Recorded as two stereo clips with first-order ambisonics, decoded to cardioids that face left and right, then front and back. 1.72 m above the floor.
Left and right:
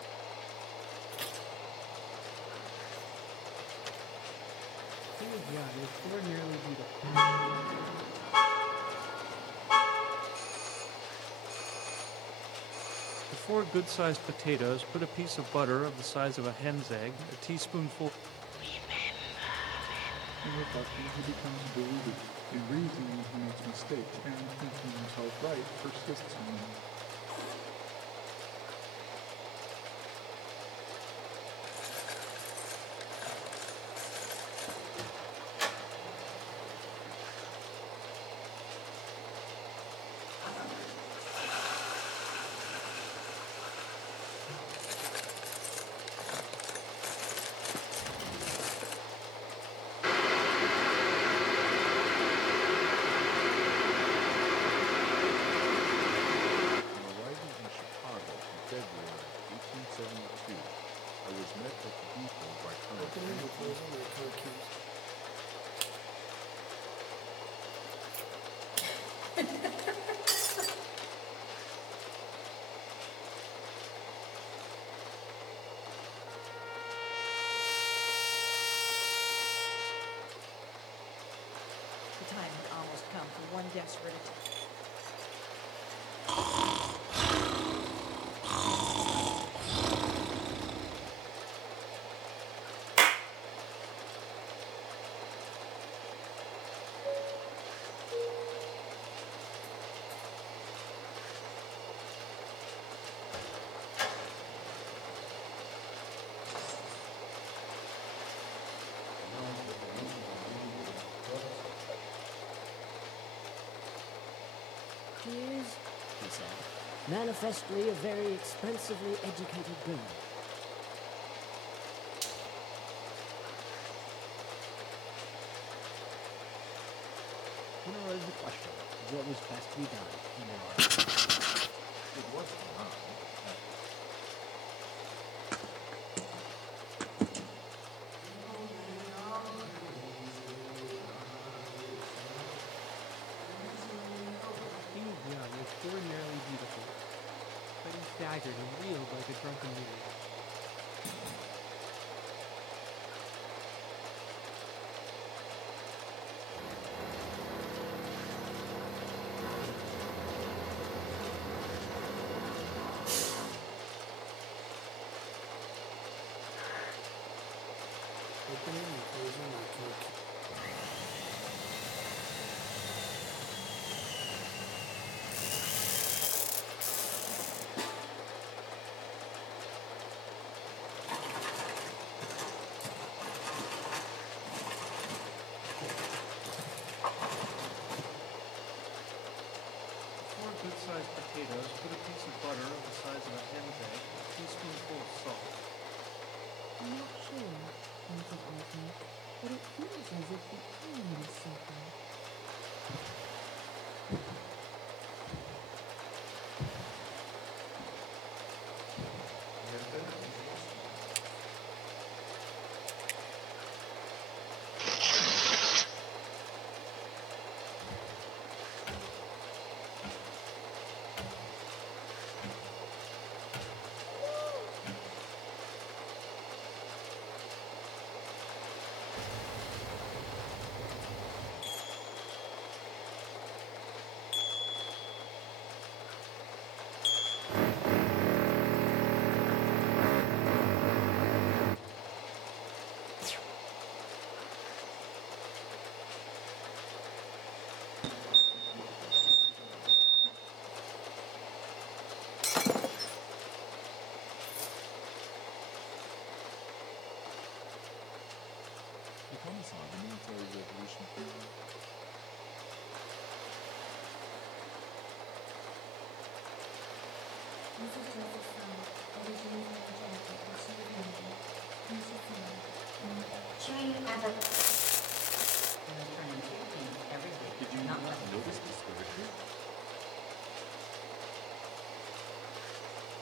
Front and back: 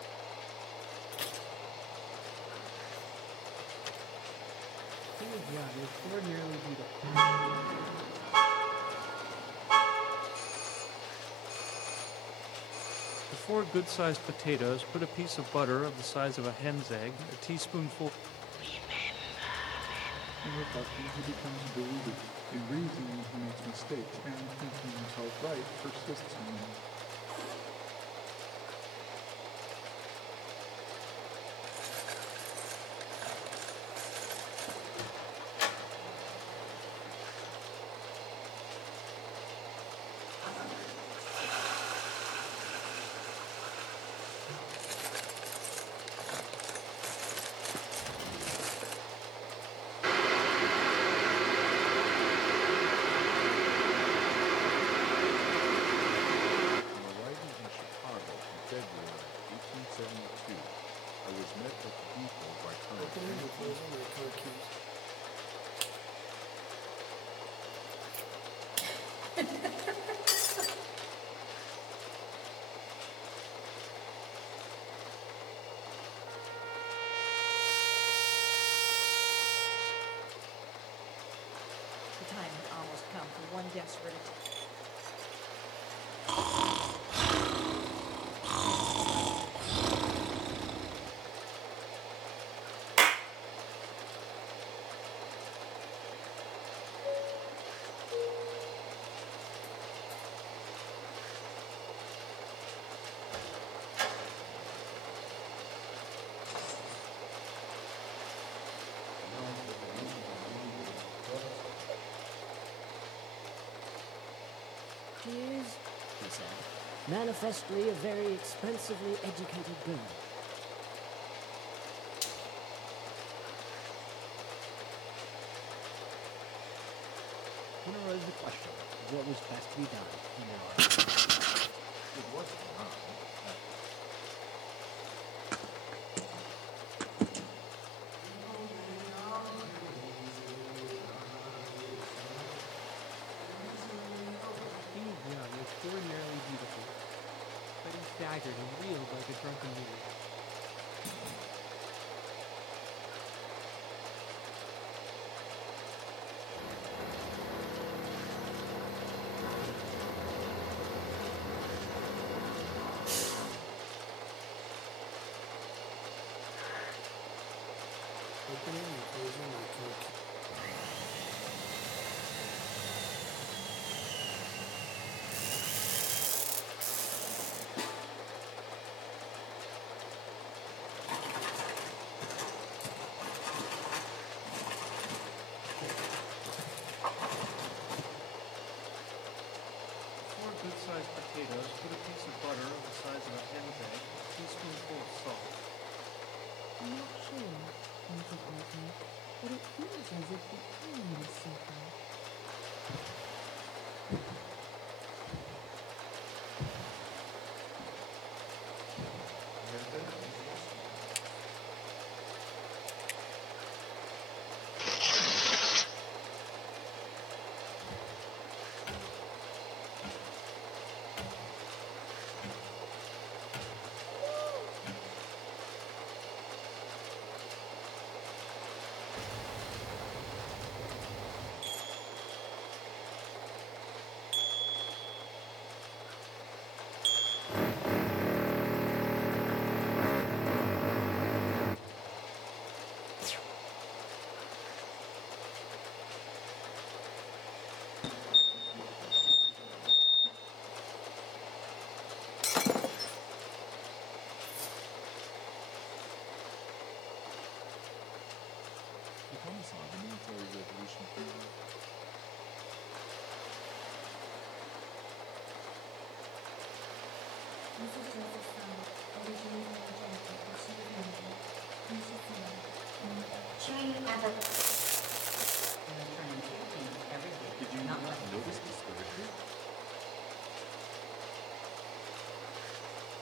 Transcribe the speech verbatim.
Yeah, they extraordinarily beautiful. For four good-sized potatoes, put a piece of butter of the size of a hen's egg, a teaspoonful. Remember, he becomes deluded in reason when he makes mistakes, and thinking himself right persists in them. The time had almost come for one desperate attempt. She is, he said, manifestly a very expensively educated girl. Then arose the question of what was best to be done in their argument. It wasn't wrong. Extraordinarily beautiful, but he staggered and reeled like a drunken mule. Opening and closing my cloak. Good-sized potatoes, put a piece of butter of the size of a hen's egg, a teaspoonful of salt. I'm not sure, Missus Hartman, but it feels as if the onion is something. The military revolution. Missus Joseph's son, originally energetic, but she was married. Missus Chain as a... In the train fifteen every day. Did you not notice this?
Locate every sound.
1.1 s dishes clattering: 15° left, 5.5 m
5.2 s a man speaking: 120° left, 1.4 m
7.0 s a car horn: 135° left, 7 m
10.3 s a doorbell: 15° left, 6 m
13.3 s a man speaking: 50° right, 0.8 m
18.2 s whispering: 60° left, 0.8 m
20.4 s a man speaking: 85° right, 3 m
27.3 s a cupboard door: 105° left, 5 m
31.6 s keys jangling: 135° left, 6 m
34.9 s a sliding door: straight ahead, 1.5 m
40.4 s a toilet flushing: 145° left, 6.5 m
44.7 s keys jangling: 105° left, 0.6 m
48.0 s a rattle: 50° left, 7.5 m
50.0 s boiling: 140° left, 1.5 m
56.9 s a man speaking: 30° right, 0.9 m
63.0 s keys jangling: 125° right, 1.4 m
68.8 s a giggle: 105° left, 4 m
70.3 s breaking glass: 5° right, 2.5 m
76.3 s a trumpet: 165° left, 1.0 m
82.2 s a man speaking: 85° left, 2 m
84.4 s a clink: 115° right, 2.5 m
86.3 s snoring: 140° right, 1.4 m
93.0 s a clap: 125° right, 0.9 m
97.0 s a chime: 15° left, 6.5 m
103.3 s a sliding door: 135° left, 5.5 m
106.5 s a drawer: 15° left, 5.5 m
109.2 s a man speaking: 105° left, 9 m
111.9 s a cowbell: 170° left, 0.6 m
115.2 s a man speaking: 150° left, 0.7 m
122.2 s frying: 15° right, 4.5 m
127.8 s a man speaking: 175° right, 0.7 m
130.8 s writing: 150° left, 0.5 m
132.1 s a man speaking: 55° left, 2.5 m
135.5 s a thud: 145° right, 1.4 m
138.2 s singing: 15° left, 8.5 m
144.9 s a man speaking: 40° left, 0.7 m
151.1 s a clunk: 65° left, 9.5 m
156.5 s a drill: 5° left, 5.5 m
163.1 s a hiss: 115° right, 2.5 m
166.6 s breathing: 50° left, 1.7 m
168.5 s keys jangling: 70° right, 0.7 m
170.5 s sawing: 145° left, 6 m
175.3 s crushing: 125° left, 3 m
177.8 s a snare drum: 40° left, 4 m
180.7 s a drawer: 20° left, 7 m
187.0 s tapping: 95° left, 4.5 m
190.2 s a man speaking: 40° left, 3 m
196.8 s a woman speaking: 45° right, 1.1 m
202.9 s footsteps: 15° left, 6 m; by 209.1 s 65° left, 8 m
209.6 s a man speaking: 100° left, 8.5 m
211.2 s a crack: 75° right, 2.5 m
214.8 s tearing paper: 65° right, 1.1 m
217.8 s a cupboard door: 45° left, 4.5 m
224.1 s a bird: 145° left, 1.9 m
229.2 s hammering: 105° right, 3 m
231.6 s a chime: 145° left, 3 m
237.5 s a drill: 90° right, 0.6 m
243.2 s a gunshot: 25° left, 1.4 m
248.0 s a fire alarm: 55° right, 0.8 m
252.4 s breaking glass: 20° left, 1.0 m
254.4 s keys jangling: 75° left, 8 m
259.3 s a man speaking: 90° left, 0.9 m
261.2 s a snare drum: straight ahead, 3 m
267.8 s a woman speaking: 140° left, 8.5 m
273.0 s chewing: 170° left, 3.5 m
274.4 s frying: 100° left, 0.6 m
275.9 s a woman speaking: 80° left, 7.5 m
277.6 s a man speaking: 100° right, 2.5 m